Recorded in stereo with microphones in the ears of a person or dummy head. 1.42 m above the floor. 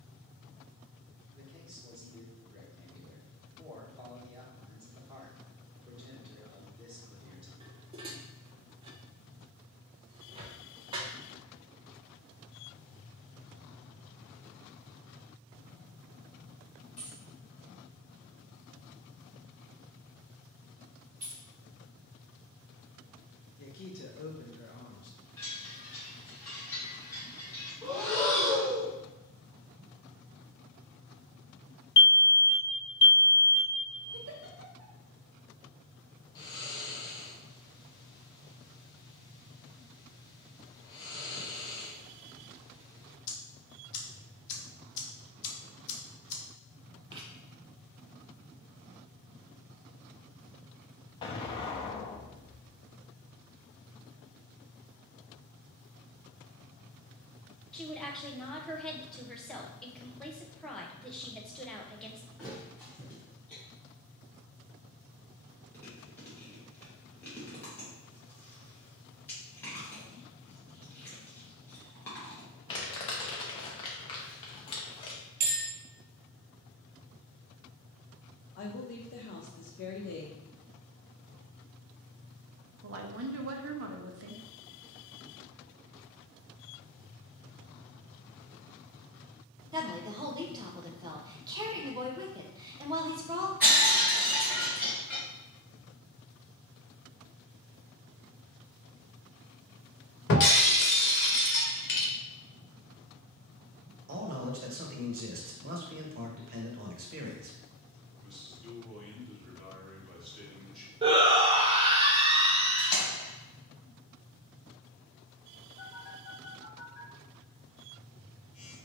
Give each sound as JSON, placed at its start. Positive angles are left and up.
{"t": 1.3, "sound": "a man speaking", "side_deg": -5, "distance_m": 1.8}
{"t": 7.6, "sound": "dishes clattering", "side_deg": -25, "distance_m": 0.6}
{"t": 10.4, "sound": "ticking", "side_deg": 30, "distance_m": 1.2}
{"t": 17.0, "sound": "keys jangling", "side_deg": 40, "distance_m": 1.8}
{"t": 21.2, "sound": "keys jangling", "side_deg": -45, "distance_m": 1.1}
{"t": 23.6, "sound": "a man speaking", "side_deg": 50, "distance_m": 0.6}
{"t": 25.4, "sound": "a chime", "side_deg": 15, "distance_m": 1.7}
{"t": 27.8, "sound": "breathing", "side_deg": 5, "distance_m": 1.5}
{"t": 32.0, "sound": "a fire alarm", "side_deg": 20, "distance_m": 0.7}
{"t": 34.1, "sound": "a giggle", "side_deg": -65, "distance_m": 1.3}
{"t": 36.4, "sound": "snoring", "side_deg": 25, "distance_m": 1.0}
{"t": 43.3, "sound": "ticking", "side_deg": 60, "distance_m": 0.9}
{"t": 47.1, "sound": "writing", "side_deg": -25, "distance_m": 0.7}
{"t": 51.2, "sound": "an explosion", "side_deg": 25, "distance_m": 0.6}
{"t": 57.7, "sound": "a woman speaking", "side_deg": 5, "distance_m": 0.8}
{"t": 62.4, "sound": "a thud", "side_deg": 5, "distance_m": 1.1}
{"t": 65.7, "sound": "chewing", "side_deg": 10, "distance_m": 1.5}
{"t": 72.7, "sound": "crumpling", "side_deg": 25, "distance_m": 0.8}
{"t": 75.4, "sound": "a bell", "side_deg": -70, "distance_m": 1.5}
{"t": 78.6, "sound": "a woman speaking", "side_deg": 55, "distance_m": 0.6}
{"t": 82.8, "sound": "a woman speaking", "side_deg": -65, "distance_m": 0.8}
{"t": 89.7, "sound": "a woman speaking", "side_deg": -25, "distance_m": 0.8}
{"t": 93.6, "sound": "breaking glass", "side_deg": -5, "distance_m": 1.3}
{"t": 100.3, "sound": "breaking glass", "side_deg": 55, "distance_m": 1.0}
{"t": 104.1, "sound": "a man speaking", "side_deg": -50, "distance_m": 0.9}
{"t": 108.2, "sound": "a man speaking", "side_deg": 0, "distance_m": 1.9}
{"t": 111.0, "sound": "a shout", "side_deg": -25, "distance_m": 0.7}
{"t": 112.8, "sound": "a splash", "side_deg": 55, "distance_m": 1.5}
{"t": 115.8, "sound": "a phone buzzing", "side_deg": 35, "distance_m": 0.8}